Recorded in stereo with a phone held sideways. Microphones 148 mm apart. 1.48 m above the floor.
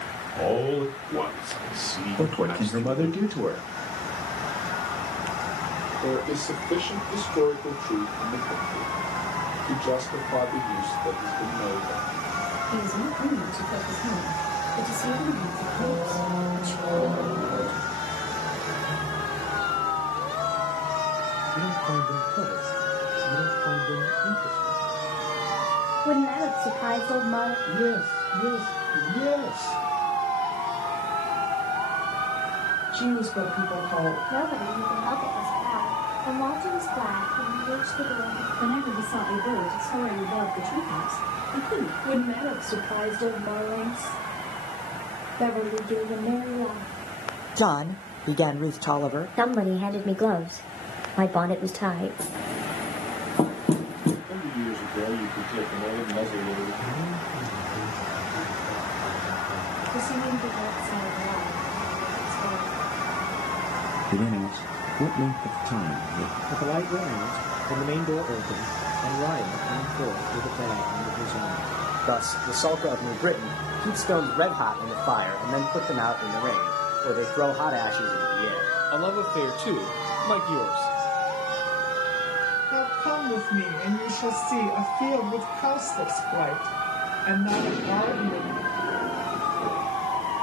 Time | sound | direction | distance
0.4 | a man speaking | centre (ahead or behind) | 3 m
2.2 | a man speaking | 20° right (ahead or behind) | 1.6 m
6.0 | a man speaking | 45° left (ahead or behind) | 4 m
12.7 | a woman speaking | 75° left (ahead or behind) | 3.5 m
15.8 | a squeak | 35° right (ahead or behind) | 0.7 m
21.5 | a man speaking | 50° left (ahead or behind) | 1.1 m
26.1 | a woman speaking | 10° left (ahead or behind) | 1.1 m
27.7 | a man speaking | 45° left (ahead or behind) | 2.5 m
32.9 | a woman speaking | 35° left (ahead or behind) | 3 m
34.3 | a woman speaking | 15° left (ahead or behind) | 2.0 m
38.6 | a woman speaking | 35° left (ahead or behind) | 4 m
42.0 | a woman speaking | 50° right (ahead or behind) | 1.5 m
47.6 | a man speaking | 25° left (ahead or behind) | 0.6 m
49.4 | a woman speaking | 10° right (ahead or behind) | 1.0 m
52.2 | knocking | 40° left (ahead or behind) | 1.3 m
54.3 | a man speaking | 50° left (ahead or behind) | 3 m
56.8 | a man speaking | 80° left | 4.5 m
59.9 | a woman speaking | 45° left (ahead or behind) | 4.5 m
64.1 | a man speaking | 15° left (ahead or behind) | 0.7 m
66.5 | a man speaking | 10° left (ahead or behind) | 0.7 m
72.1 | a man speaking | 25° right (ahead or behind) | 1.0 m
78.9 | a man speaking | 45° left (ahead or behind) | 0.7 m
82.7 | a woman speaking | 75° left (ahead or behind) | 1.8 m
87.5 | an explosion | 40° left (ahead or behind) | 3.5 m